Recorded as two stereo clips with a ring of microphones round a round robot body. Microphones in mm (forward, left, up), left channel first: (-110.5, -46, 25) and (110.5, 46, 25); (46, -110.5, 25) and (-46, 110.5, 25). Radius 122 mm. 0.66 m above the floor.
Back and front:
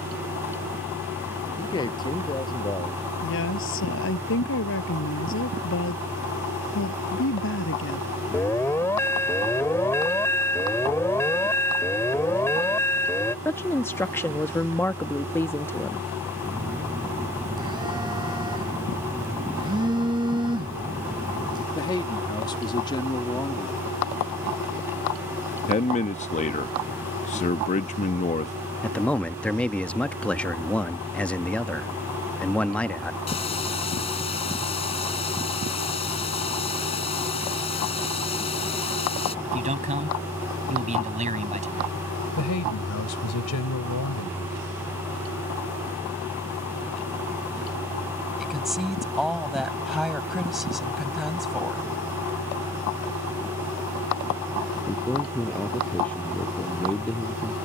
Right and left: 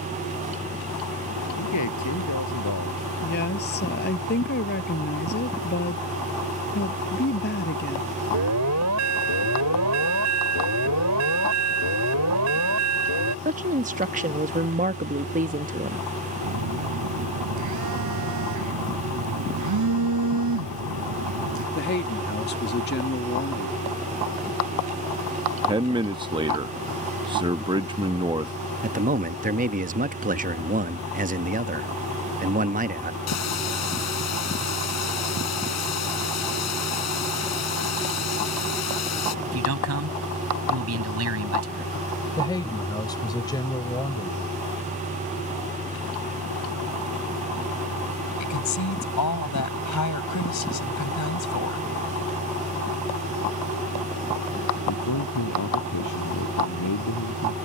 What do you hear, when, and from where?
1.6 s a man speaking: 85° right
3.2 s a woman speaking: 115° right
8.3 s an alarm: 125° left
13.4 s a woman speaking: 130° left
16.4 s a phone buzzing: 95° left
21.8 s a man speaking: 90° right
25.7 s a man speaking: 170° left
28.8 s a man speaking: 120° left
33.3 s a running tap: 90° right
39.5 s a man speaking: 85° left
42.4 s a man speaking: 140° right
48.4 s a woman speaking: 65° right
54.9 s a man speaking: 75° right